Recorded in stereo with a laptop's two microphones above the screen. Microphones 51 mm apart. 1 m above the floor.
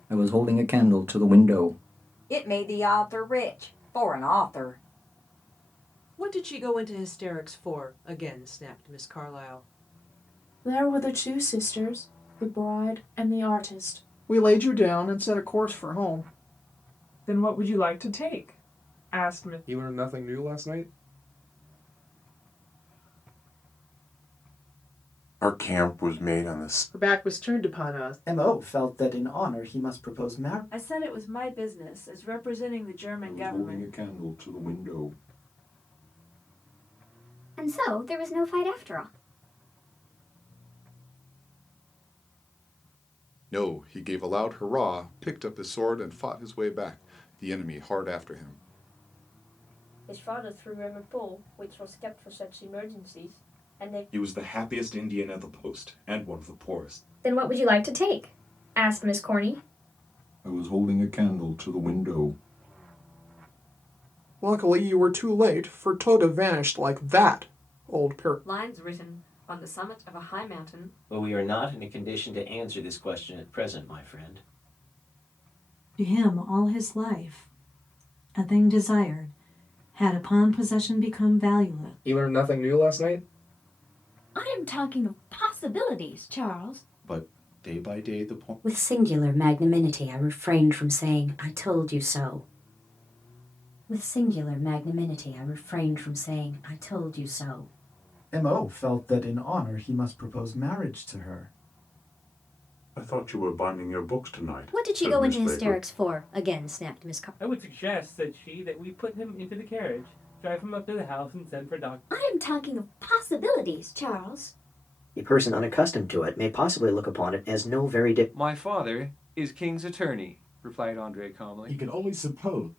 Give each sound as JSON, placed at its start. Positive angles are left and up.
{"t": 0.1, "sound": "a man speaking", "side_deg": -55, "distance_m": 0.6}
{"t": 2.3, "sound": "a woman speaking", "side_deg": 75, "distance_m": 1.7}
{"t": 6.2, "sound": "a woman speaking", "side_deg": 10, "distance_m": 0.8}
{"t": 10.7, "sound": "a woman speaking", "side_deg": 70, "distance_m": 1.4}
{"t": 14.3, "sound": "a woman speaking", "side_deg": 40, "distance_m": 0.5}
{"t": 17.3, "sound": "a woman speaking", "side_deg": 60, "distance_m": 1.2}
{"t": 19.7, "sound": "a man speaking", "side_deg": -60, "distance_m": 0.7}
{"t": 25.4, "sound": "a man speaking", "side_deg": 70, "distance_m": 0.7}
{"t": 26.9, "sound": "a woman speaking", "side_deg": 20, "distance_m": 0.8}
{"t": 28.3, "sound": "a man speaking", "side_deg": 65, "distance_m": 1.6}
{"t": 30.7, "sound": "a woman speaking", "side_deg": 50, "distance_m": 1.6}
{"t": 33.2, "sound": "a man speaking", "side_deg": 55, "distance_m": 1.6}
{"t": 37.6, "sound": "a woman speaking", "side_deg": 0, "distance_m": 0.7}
{"t": 43.5, "sound": "a man speaking", "side_deg": 0, "distance_m": 0.7}
{"t": 50.1, "sound": "a woman speaking", "side_deg": 45, "distance_m": 2.0}
{"t": 54.1, "sound": "a man speaking", "side_deg": -20, "distance_m": 1.1}
{"t": 57.2, "sound": "a woman speaking", "side_deg": -55, "distance_m": 1.2}
{"t": 60.4, "sound": "a man speaking", "side_deg": -50, "distance_m": 1.3}
{"t": 64.4, "sound": "a woman speaking", "side_deg": -50, "distance_m": 0.7}
{"t": 68.5, "sound": "a woman speaking", "side_deg": 80, "distance_m": 1.6}
{"t": 71.1, "sound": "a man speaking", "side_deg": 70, "distance_m": 1.7}
{"t": 76.0, "sound": "a woman speaking", "side_deg": 10, "distance_m": 1.4}
{"t": 82.0, "sound": "a man speaking", "side_deg": 35, "distance_m": 1.8}
{"t": 84.3, "sound": "a woman speaking", "side_deg": 35, "distance_m": 0.9}
{"t": 87.0, "sound": "a man speaking", "side_deg": 0, "distance_m": 0.7}
{"t": 88.6, "sound": "a woman speaking", "side_deg": -65, "distance_m": 0.9}
{"t": 93.9, "sound": "a woman speaking", "side_deg": 80, "distance_m": 1.6}
{"t": 98.3, "sound": "a man speaking", "side_deg": 35, "distance_m": 2.5}
{"t": 103.0, "sound": "a man speaking", "side_deg": 80, "distance_m": 1.3}
{"t": 104.7, "sound": "a woman speaking", "side_deg": -10, "distance_m": 0.5}
{"t": 107.4, "sound": "a man speaking", "side_deg": 45, "distance_m": 0.8}
{"t": 112.1, "sound": "a woman speaking", "side_deg": 55, "distance_m": 0.8}
{"t": 115.2, "sound": "a man speaking", "side_deg": 55, "distance_m": 1.7}
{"t": 118.3, "sound": "a man speaking", "side_deg": -15, "distance_m": 0.7}
{"t": 121.7, "sound": "a man speaking", "side_deg": -65, "distance_m": 0.7}